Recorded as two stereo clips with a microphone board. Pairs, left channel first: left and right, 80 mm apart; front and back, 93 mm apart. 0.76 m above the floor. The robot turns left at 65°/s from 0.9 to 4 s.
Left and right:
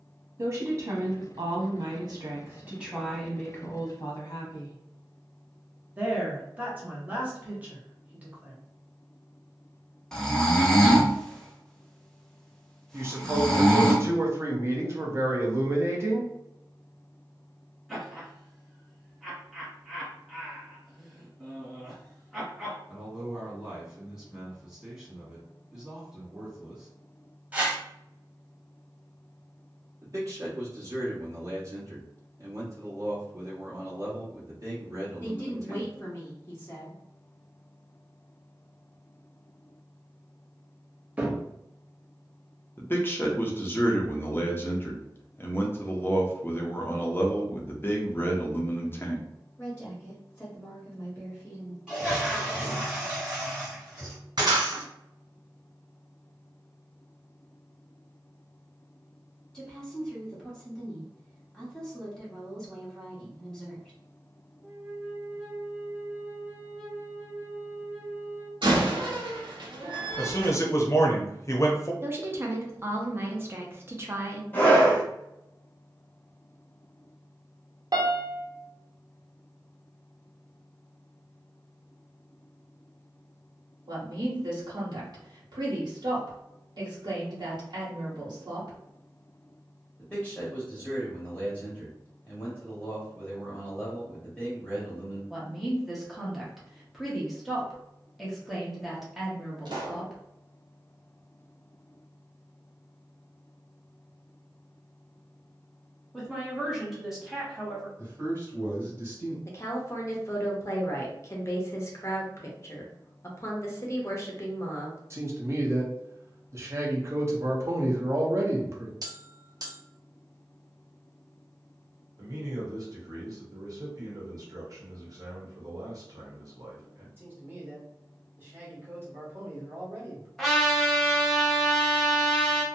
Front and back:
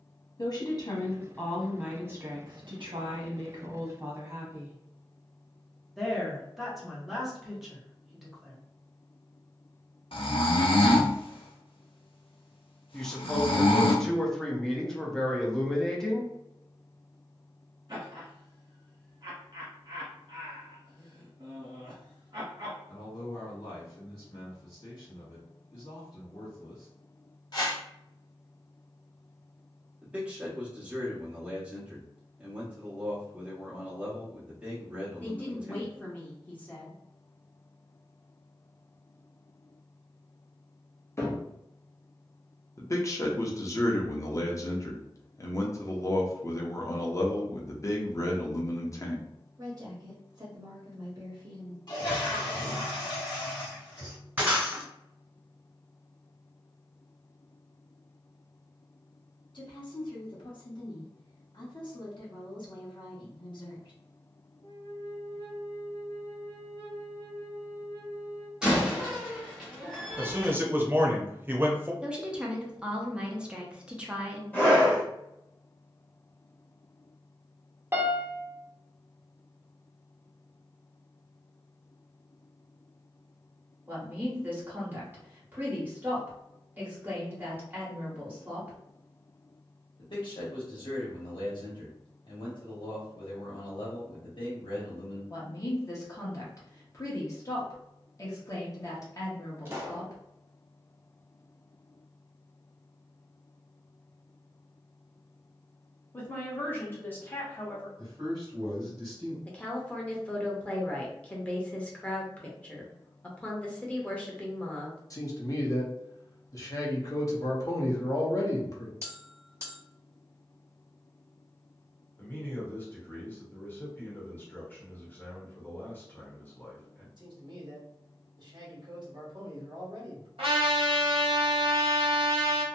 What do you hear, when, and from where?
0.4 s a woman speaking: 45° right, 0.7 m; by 4.8 s 115° left, 0.7 m
6.0 s a woman speaking: 95° right, 0.9 m
10.1 s snoring: 10° left, 0.6 m
12.9 s a man speaking: 80° right, 0.6 m
17.9 s laughter: 170° right, 1.6 m
22.9 s a man speaking: 10° right, 1.8 m
27.5 s a whoosh: 20° right, 0.8 m
30.0 s a man speaking: 110° right, 1.3 m
35.2 s a woman speaking: 55° left, 0.6 m
41.2 s a cupboard door: 30° right, 0.8 m
42.8 s a man speaking: 40° left, 0.6 m
49.6 s a woman speaking: 155° left, 0.6 m
51.9 s a toilet flushing: 15° right, 1.6 m
54.4 s breaking glass: 110° right, 1.6 m
59.5 s a woman speaking: 5° left, 1.1 m
64.6 s a flute: 30° right, 1.5 m
68.6 s a door slam: 100° right, 1.1 m
70.2 s a man speaking: 120° left, 0.6 m
72.0 s a woman speaking: 110° right, 0.6 m
74.5 s a scream: 50° left, 1.1 m
77.9 s a piano: 120° right, 0.5 m
83.9 s a woman speaking: 110° right, 1.3 m
90.0 s a man speaking: 20° left, 1.1 m
95.3 s a woman speaking: straight ahead, 1.0 m
99.7 s a pop: 115° right, 0.8 m
106.1 s a woman speaking: 10° right, 0.9 m
108.0 s a man speaking: 140° right, 1.3 m
109.5 s a woman speaking: 65° left, 0.6 m
115.1 s a man speaking: 40° right, 0.8 m
119.0 s a bell: 120° right, 1.0 m
122.2 s a man speaking: 65° right, 1.1 m
127.2 s a man speaking: 150° right, 1.2 m
130.4 s a trumpet: 175° left, 0.8 m